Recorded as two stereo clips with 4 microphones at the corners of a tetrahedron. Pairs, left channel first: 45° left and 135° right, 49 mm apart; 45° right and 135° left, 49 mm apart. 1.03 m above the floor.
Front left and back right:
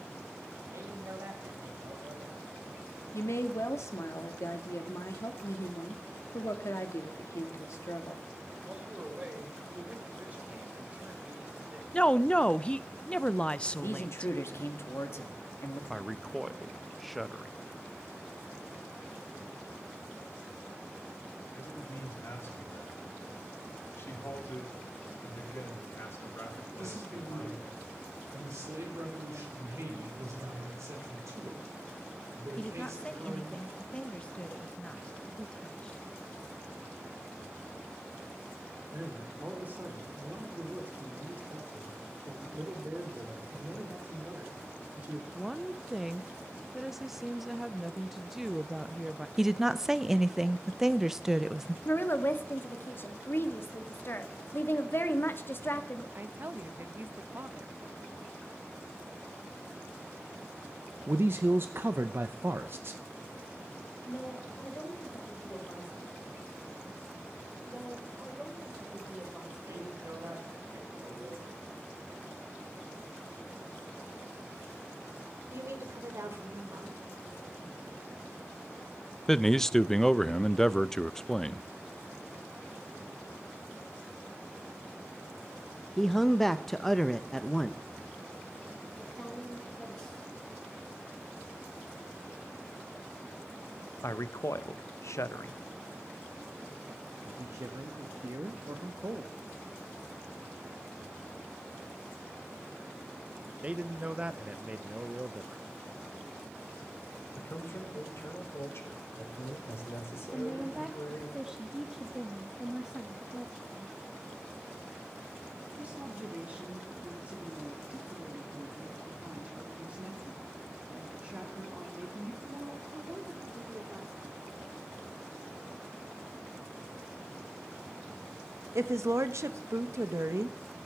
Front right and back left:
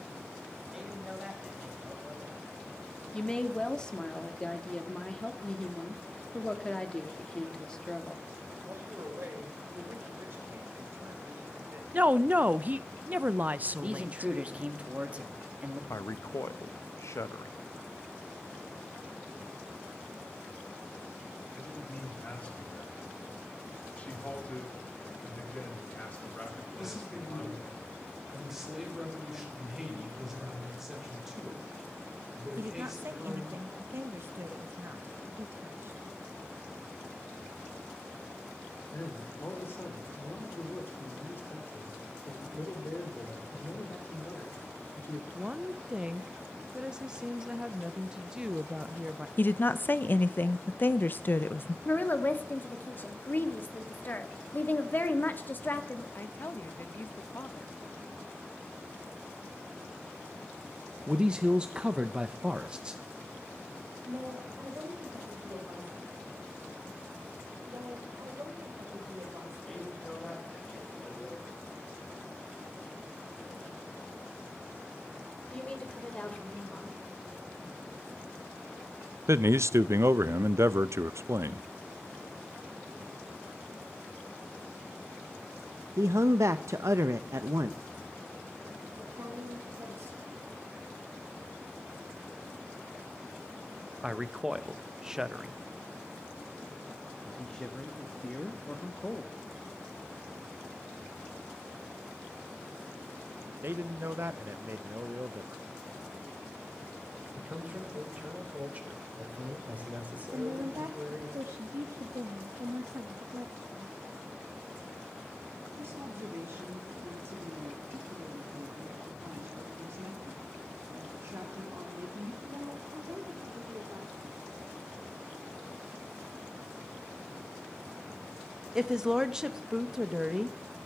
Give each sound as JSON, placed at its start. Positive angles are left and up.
{"t": 0.7, "sound": "a man speaking", "azimuth_deg": -150, "distance_m": 4.5}
{"t": 3.1, "sound": "a woman speaking", "azimuth_deg": 25, "distance_m": 1.9}
{"t": 8.6, "sound": "a man speaking", "azimuth_deg": 170, "distance_m": 4.0}
{"t": 11.9, "sound": "a woman speaking", "azimuth_deg": 105, "distance_m": 0.6}
{"t": 13.8, "sound": "a man speaking", "azimuth_deg": 75, "distance_m": 2.0}
{"t": 15.9, "sound": "a man speaking", "azimuth_deg": -45, "distance_m": 0.7}
{"t": 21.5, "sound": "a man speaking", "azimuth_deg": 10, "distance_m": 6.0}
{"t": 26.7, "sound": "a man speaking", "azimuth_deg": -145, "distance_m": 4.5}
{"t": 32.6, "sound": "a woman speaking", "azimuth_deg": 110, "distance_m": 1.4}
{"t": 38.9, "sound": "a man speaking", "azimuth_deg": -85, "distance_m": 2.5}
{"t": 45.3, "sound": "a woman speaking", "azimuth_deg": 155, "distance_m": 0.6}
{"t": 49.4, "sound": "a woman speaking", "azimuth_deg": -55, "distance_m": 0.7}
{"t": 51.9, "sound": "a woman speaking", "azimuth_deg": 5, "distance_m": 1.5}
{"t": 56.1, "sound": "a woman speaking", "azimuth_deg": -90, "distance_m": 0.9}
{"t": 61.1, "sound": "a man speaking", "azimuth_deg": -160, "distance_m": 0.8}
{"t": 64.0, "sound": "a woman speaking", "azimuth_deg": 90, "distance_m": 5.5}
{"t": 67.6, "sound": "a woman speaking", "azimuth_deg": 155, "distance_m": 4.5}
{"t": 69.7, "sound": "a man speaking", "azimuth_deg": -120, "distance_m": 9.0}
{"t": 75.5, "sound": "a woman speaking", "azimuth_deg": -110, "distance_m": 3.0}
{"t": 79.3, "sound": "a man speaking", "azimuth_deg": 125, "distance_m": 0.5}
{"t": 86.0, "sound": "a man speaking", "azimuth_deg": 130, "distance_m": 0.5}
{"t": 88.9, "sound": "a woman speaking", "azimuth_deg": 125, "distance_m": 7.0}
{"t": 94.0, "sound": "a man speaking", "azimuth_deg": 60, "distance_m": 0.7}
{"t": 97.2, "sound": "a man speaking", "azimuth_deg": -120, "distance_m": 1.3}
{"t": 103.6, "sound": "a man speaking", "azimuth_deg": 165, "distance_m": 0.6}
{"t": 107.3, "sound": "a man speaking", "azimuth_deg": 80, "distance_m": 4.0}
{"t": 110.3, "sound": "a woman speaking", "azimuth_deg": 150, "distance_m": 1.1}
{"t": 115.7, "sound": "a woman speaking", "azimuth_deg": 165, "distance_m": 2.0}
{"t": 122.4, "sound": "a woman speaking", "azimuth_deg": 175, "distance_m": 3.0}
{"t": 128.8, "sound": "a woman speaking", "azimuth_deg": -150, "distance_m": 1.1}